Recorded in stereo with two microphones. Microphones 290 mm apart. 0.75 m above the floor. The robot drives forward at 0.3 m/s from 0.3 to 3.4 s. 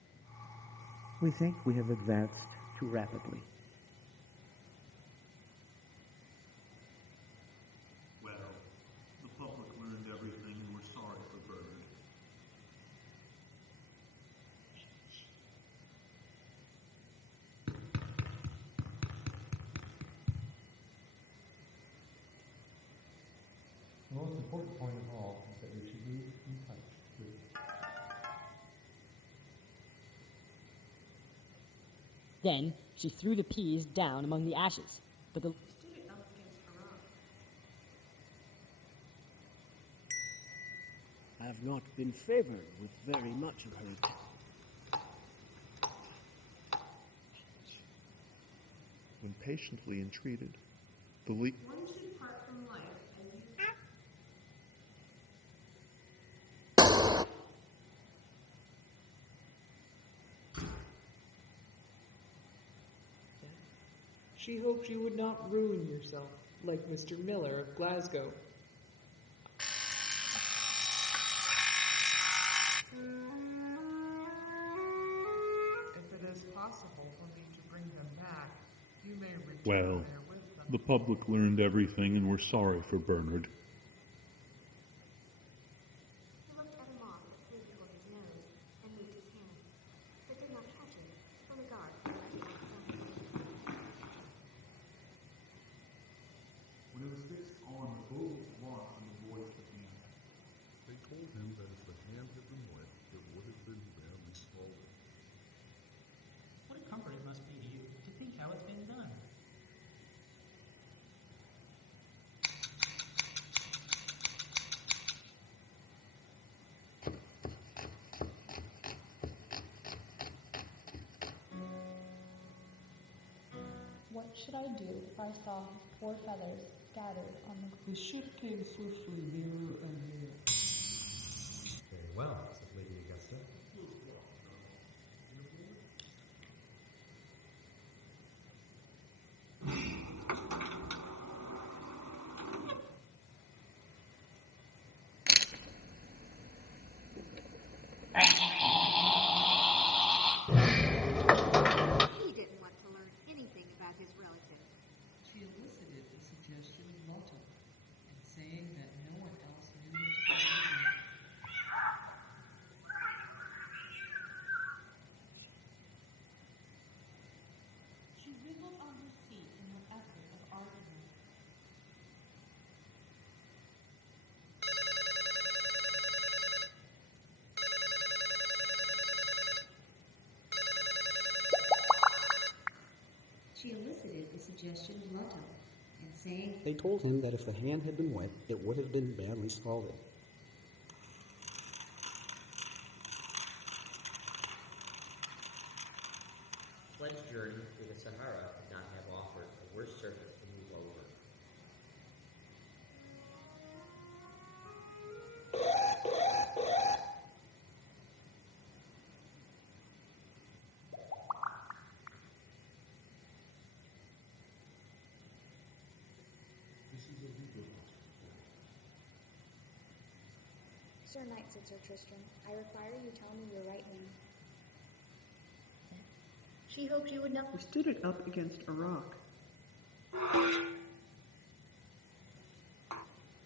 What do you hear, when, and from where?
1.2 s a man speaking: 10° right (ahead or behind), 0.5 m; by 3.5 s 5° right (ahead or behind), 1.0 m
8.2 s a man speaking: 65° right (ahead or behind), 8 m
14.7 s whispering: 25° right (ahead or behind), 7 m
17.7 s hammering: 65° right (ahead or behind), 4 m
24.1 s a man speaking: 10° right (ahead or behind), 5.5 m
27.6 s a ringtone: 65° left (ahead or behind), 4 m
32.4 s a man speaking: 20° left (ahead or behind), 0.6 m
35.6 s a woman speaking: centre (ahead or behind), 8.5 m
40.1 s a bell: 25° right (ahead or behind), 1.8 m
41.4 s a man speaking: 30° left (ahead or behind), 0.6 m
43.1 s a running tap: 65° right (ahead or behind), 1.5 m
47.3 s whispering: 65° left (ahead or behind), 1.9 m
49.2 s a man speaking: 30° right (ahead or behind), 0.8 m
51.6 s a woman speaking: 65° left (ahead or behind), 9 m
53.6 s a child speaking: 25° left (ahead or behind), 0.9 m
56.8 s a gunshot: 15° right (ahead or behind), 0.6 m
60.5 s a door slam: 85° right, 8.5 m
63.4 s a woman speaking: 25° left (ahead or behind), 2.5 m
69.6 s an alarm clock: 5° left (ahead or behind), 0.8 m
72.9 s a flute: 75° right (ahead or behind), 2 m
75.9 s a woman speaking: 60° right (ahead or behind), 4 m
79.7 s a man speaking: 30° right (ahead or behind), 0.7 m
86.5 s a woman speaking: 75° right (ahead or behind), 3.5 m
92.0 s running footsteps: 75° left (ahead or behind), 7.5 m; by 94.3 s 85° left, 7 m
96.9 s a man speaking: 10° right (ahead or behind), 8.5 m
100.9 s a man speaking: 65° left (ahead or behind), 2.5 m
106.7 s a man speaking: 80° right, 5 m
112.4 s scissors: 80° left, 2 m
117.0 s chopping: 30° left (ahead or behind), 0.9 m
121.5 s a piano: 45° left (ahead or behind), 5.5 m
124.1 s a woman speaking: 15° left (ahead or behind), 4.5 m
127.9 s a woman speaking: 20° right (ahead or behind), 5 m
130.5 s a chime: 75° right (ahead or behind), 0.6 m
131.9 s a man speaking: 70° left (ahead or behind), 3 m
133.5 s a man speaking: 45° left (ahead or behind), 9 m
136.0 s a crack: 5° right (ahead or behind), 4 m
139.6 s a sliding door: 85° right, 0.7 m
145.3 s a camera shutter: 30° right (ahead or behind), 0.9 m
148.1 s a scream: 5° right (ahead or behind), 6.5 m
150.5 s a sliding door: 5° left (ahead or behind), 1.1 m
152.2 s a woman speaking: 70° right (ahead or behind), 1.8 m
155.2 s a woman speaking: 35° left (ahead or behind), 6 m
159.9 s a cat meowing: 70° right (ahead or behind), 1.6 m
165.3 s whispering: 5° right (ahead or behind), 1.6 m
168.2 s a woman speaking: 20° right (ahead or behind), 5.5 m
174.6 s a ringtone: 35° right (ahead or behind), 0.6 m
181.5 s a pop: centre (ahead or behind), 0.9 m
183.6 s a woman speaking: 35° left (ahead or behind), 7.5 m
186.7 s a man speaking: 20° right (ahead or behind), 2.0 m
190.9 s a dropped coin: 20° right (ahead or behind), 2.5 m
196.9 s a man speaking: 45° left (ahead or behind), 3.5 m
202.9 s a flute: 65° left (ahead or behind), 8 m
205.5 s an alarm: 25° left (ahead or behind), 3 m
210.9 s a pop: 65° left (ahead or behind), 2.5 m
216.9 s a man speaking: 40° left (ahead or behind), 10 m
221.1 s a woman speaking: 30° left (ahead or behind), 3 m
225.9 s a woman speaking: 45° right (ahead or behind), 3.5 m
227.5 s a woman speaking: 60° left (ahead or behind), 1.6 m
230.1 s dishes clattering: 75° right (ahead or behind), 0.9 m